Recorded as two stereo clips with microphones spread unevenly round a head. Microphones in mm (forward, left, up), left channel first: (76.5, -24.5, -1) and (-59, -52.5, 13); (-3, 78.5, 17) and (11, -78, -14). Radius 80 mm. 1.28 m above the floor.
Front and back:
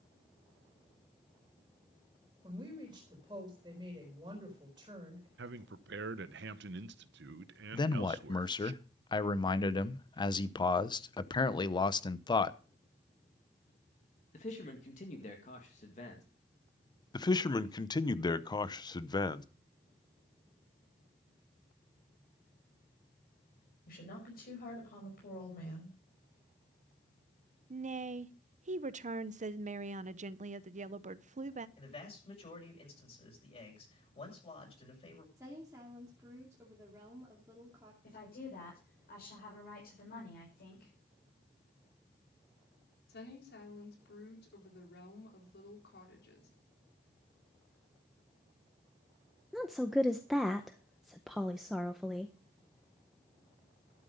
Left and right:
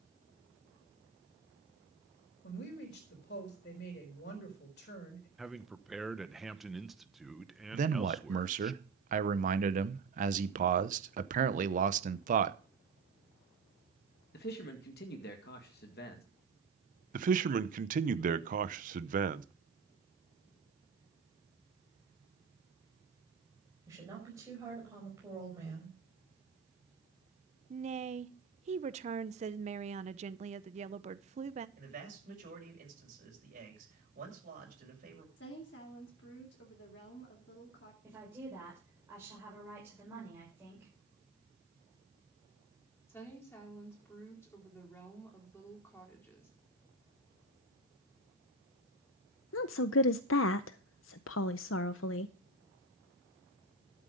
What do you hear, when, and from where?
2.4 s a woman speaking: 125° left, 4 m
5.4 s a man speaking: 170° right, 0.8 m
7.7 s a man speaking: 45° right, 0.8 m
14.3 s a man speaking: 60° left, 1.9 m
17.1 s a man speaking: 50° right, 0.8 m
23.9 s a woman speaking: 10° right, 5 m
27.7 s a woman speaking: 130° right, 0.7 m
31.8 s a man speaking: 40° right, 6.5 m
35.4 s a woman speaking: 120° left, 2.5 m
38.0 s a woman speaking: 5° right, 5.5 m
43.1 s a woman speaking: 15° left, 4.5 m
49.5 s a woman speaking: 105° left, 0.6 m